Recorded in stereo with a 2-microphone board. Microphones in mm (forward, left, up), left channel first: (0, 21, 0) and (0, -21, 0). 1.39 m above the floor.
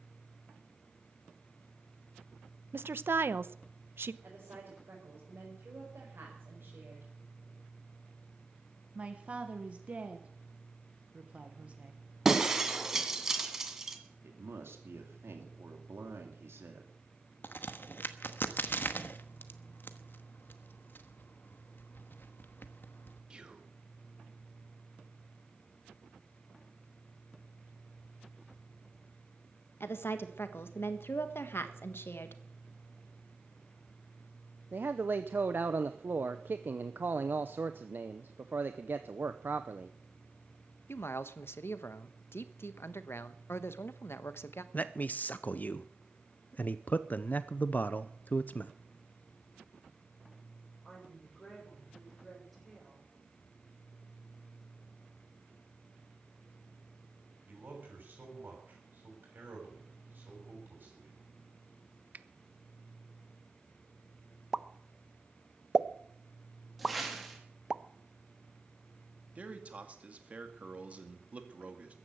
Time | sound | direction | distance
2.7 | a woman speaking | 70° right (ahead or behind) | 0.7 m
4.2 | a woman speaking | 60° right (ahead or behind) | 5.5 m
8.9 | a man speaking | 30° right (ahead or behind) | 1.3 m
12.2 | breaking glass | 15° right (ahead or behind) | 1.9 m
14.2 | a man speaking | 80° right | 2.5 m
17.4 | a crack | 55° left (ahead or behind) | 1.0 m
23.3 | whispering | 25° right (ahead or behind) | 1.8 m
29.8 | a woman speaking | 70° left (ahead or behind) | 1.5 m
34.7 | a man speaking | 55° right (ahead or behind) | 0.8 m
40.9 | a man speaking | 75° left (ahead or behind) | 1.0 m
44.7 | a man speaking | 45° left (ahead or behind) | 0.6 m
50.8 | a woman speaking | 5° left (ahead or behind) | 6.5 m
57.5 | a man speaking | 55° right (ahead or behind) | 6.5 m
62.1 | a finger snap | 45° right (ahead or behind) | 0.6 m
64.5 | a pop | 20° right (ahead or behind) | 0.6 m
66.8 | a whoosh | centre (ahead or behind) | 3 m
69.3 | a man speaking | 35° right (ahead or behind) | 2 m